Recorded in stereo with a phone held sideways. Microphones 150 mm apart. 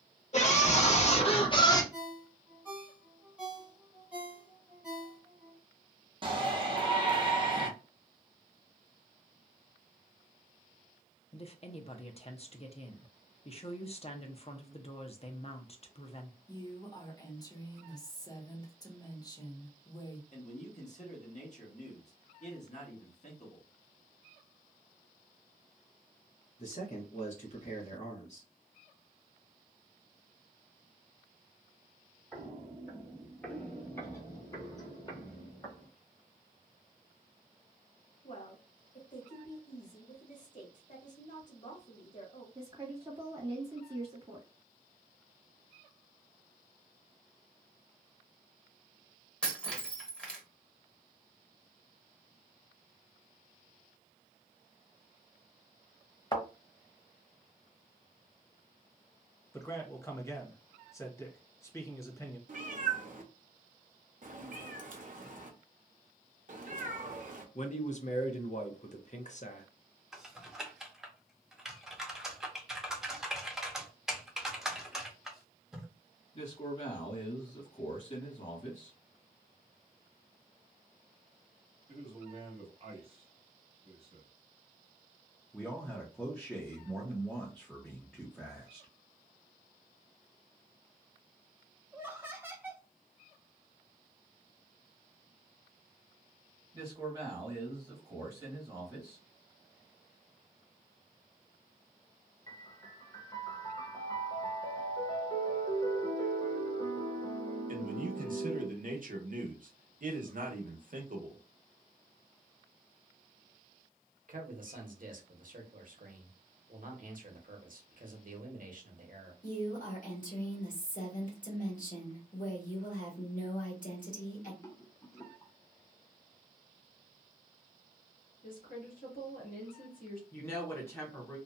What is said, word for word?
And if anybody attempts to get in, be sure you stand in front of the doors they mount to prevent. You are entering the seventh dimension, where... And when you consider the nature of news, it is not even thinkable. The second was to prepare their arms. Well, if they can be easy with an estate that is not lawfully their own, discreditable and insincere support. But Grant will come again, said Dick, speaking his opinion. Wendy was married in white with a pink sash. D'Escorval is, of course, in his office. It is a land of ice, they said. We all had a close shave more than once for being too fast. D'Escorval is, of course, in his office. And when you consider the nature of news, it is not even thinkable. Cover the sun's disk with a circular screen will not answer the purpose because of the elimination of the error. You are entering the seventh dimension, where you will have no identity and... Discreditable and insincere. You know what a temper...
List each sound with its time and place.
0.3 s a scream: 50° left (ahead or behind), 1.1 m; by 1.8 s 25° left (ahead or behind), 0.8 m
1.9 s a ringtone: 10° right (ahead or behind), 0.9 m
6.2 s a shout: 30° right (ahead or behind), 0.9 m
11.3 s a woman speaking: 40° left (ahead or behind), 0.5 m
16.5 s a woman speaking: 25° left (ahead or behind), 1.0 m
20.3 s a man speaking: 50° left (ahead or behind), 1.2 m
26.6 s a man speaking: 50° left (ahead or behind), 0.9 m
32.3 s footsteps: 10° right (ahead or behind), 1.1 m; by 35.9 s 30° left (ahead or behind), 1.5 m
38.2 s a woman speaking: 50° left (ahead or behind), 1.5 m
42.5 s a woman speaking: 25° right (ahead or behind), 1.2 m
49.4 s breaking glass: 5° left (ahead or behind), 0.9 m
56.3 s a thud: 30° left (ahead or behind), 1.1 m
59.5 s a man speaking: 20° left (ahead or behind), 1.0 m
62.5 s a cat meowing: 55° right (ahead or behind), 0.7 m
67.5 s a man speaking: 50° left (ahead or behind), 0.6 m
70.1 s typing on a keyboard: 5° right (ahead or behind), 0.6 m
76.3 s a man speaking: 45° left (ahead or behind), 1.6 m
81.9 s a man speaking: 40° right (ahead or behind), 1.1 m
85.5 s a man speaking: centre (ahead or behind), 0.6 m
91.9 s laughter: 15° right (ahead or behind), 0.6 m
96.7 s a man speaking: 15° right (ahead or behind), 1.3 m
102.5 s a piano: 25° left (ahead or behind), 0.9 m
107.7 s a man speaking: 60° right (ahead or behind), 0.8 m
114.3 s a man speaking: 60° right (ahead or behind), 0.9 m
119.4 s a woman speaking: 55° left (ahead or behind), 1.3 m
124.6 s a rattle: 20° left (ahead or behind), 0.6 m
128.4 s a woman speaking: 65° left (ahead or behind), 1.4 m
130.3 s a woman speaking: 15° left (ahead or behind), 0.9 m